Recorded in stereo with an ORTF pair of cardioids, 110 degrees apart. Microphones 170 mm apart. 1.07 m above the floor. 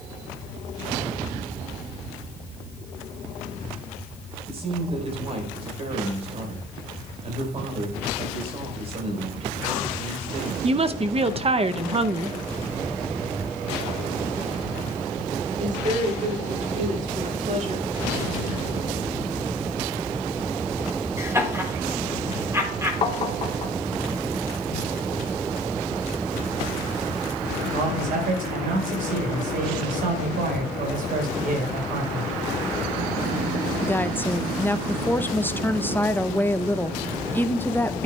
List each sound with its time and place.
4.5 s a man speaking: 40° right, 4.5 m
10.6 s a woman speaking: 40° right, 0.7 m
15.6 s a woman speaking: 50° right, 2.5 m
21.2 s laughter: 20° right, 3.5 m
23.0 s tapping: 35° left, 1.4 m
27.7 s a man speaking: 60° right, 4.5 m
33.8 s a woman speaking: 10° left, 0.6 m